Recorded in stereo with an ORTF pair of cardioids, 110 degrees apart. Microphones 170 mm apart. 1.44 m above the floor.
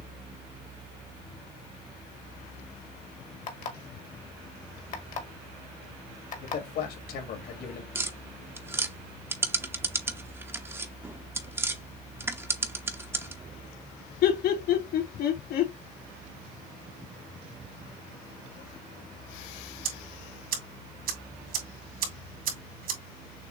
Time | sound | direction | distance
3.5 | an alarm clock | 50° left | 1.6 m
6.4 | a man speaking | 65° left | 2.5 m
8.0 | tapping | 15° right | 0.9 m
14.2 | laughter | 70° left | 3.5 m
19.9 | ticking | 60° right | 2 m